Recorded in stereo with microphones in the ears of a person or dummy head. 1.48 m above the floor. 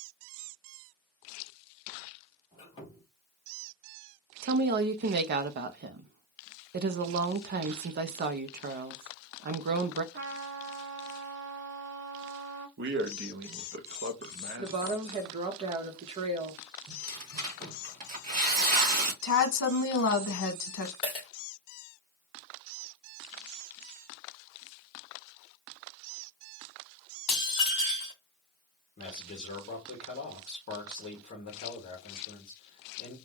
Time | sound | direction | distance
2.5 | a squeak | 20° left (ahead or behind) | 1.7 m
4.4 | a woman speaking | 55° right (ahead or behind) | 0.5 m
10.1 | a trumpet | 50° right (ahead or behind) | 0.6 m
12.8 | a man speaking | 60° right (ahead or behind) | 0.6 m
14.6 | a woman speaking | 35° right (ahead or behind) | 0.8 m
16.9 | tearing paper | 45° right (ahead or behind) | 1.0 m
19.2 | a woman speaking | 65° left (ahead or behind) | 1.1 m
21.0 | a dropped coin | 25° left (ahead or behind) | 1.4 m
27.3 | dishes clattering | 25° left (ahead or behind) | 0.8 m
29.0 | a man speaking | 40° left (ahead or behind) | 1.1 m